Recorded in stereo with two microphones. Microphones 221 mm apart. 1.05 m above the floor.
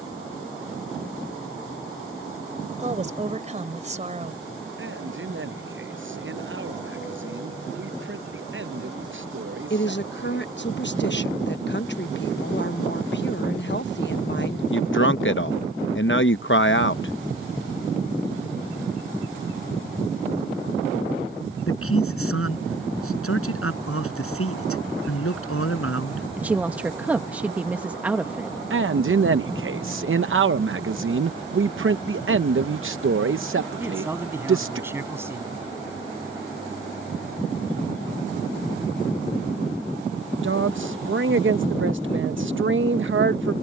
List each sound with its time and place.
2.8 s a woman speaking: 35° right (ahead or behind)
4.8 s a man speaking: 60° right (ahead or behind)
9.7 s a woman speaking: 55° left (ahead or behind)
14.7 s a man speaking: 60° left (ahead or behind)
21.7 s a man speaking: 85° left
26.4 s a woman speaking: 5° right (ahead or behind)
28.7 s a man speaking: 65° right (ahead or behind)
33.8 s a man speaking: 10° right (ahead or behind)
40.4 s a woman speaking: 60° right (ahead or behind)